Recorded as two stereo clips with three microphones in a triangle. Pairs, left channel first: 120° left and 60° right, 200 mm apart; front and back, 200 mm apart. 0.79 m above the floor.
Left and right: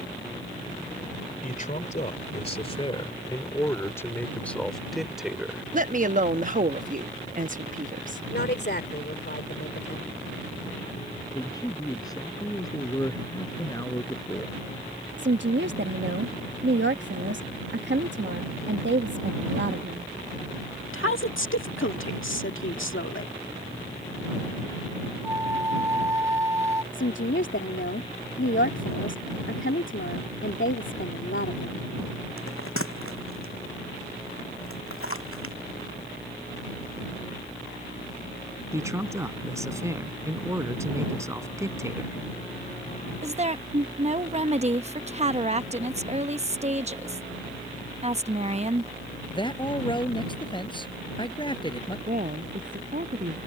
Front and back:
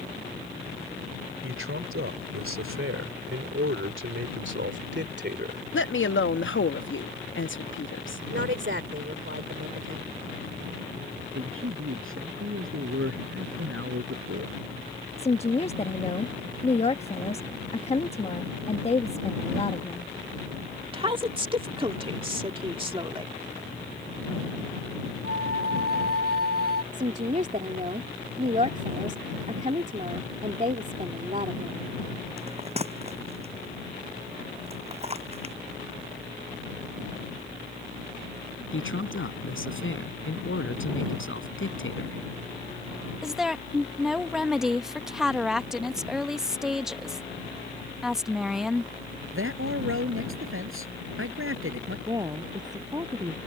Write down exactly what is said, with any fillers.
He trumped up this affair in order to make himself dictator. Let me alone, the whole of you, answered Peters. Not exactly, replied the Mexican. They should be exactly as they were half an hour before. Some juniors that I know, New York fellows, are coming tomorrow, and they will spend a lot of money. It has its difficulties, said he slowly. Some juniors that I know, New York fellows, are coming tomorrow, and they will spend a lot of money. He trumped up this affair in order to make himself dictator. Is there no remedy for cataract in its early stages? Asked Marion. That old row next to the fence. I grafted it. Well, it's supposed to be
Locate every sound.
1.4 s a man speaking: 170° left; by 5.6 s 145° right
5.7 s a woman speaking: 10° right
8.3 s a woman speaking: 155° left
11.3 s a man speaking: 165° right
15.2 s a woman speaking: 55° right
20.9 s a woman speaking: 115° left
25.2 s a flute: 135° right
26.9 s a woman speaking: 130° left
32.4 s a bell: 120° left
38.7 s a man speaking: 15° left
43.2 s a woman speaking: 95° right
49.3 s a man speaking: 170° right
52.1 s a woman speaking: 110° right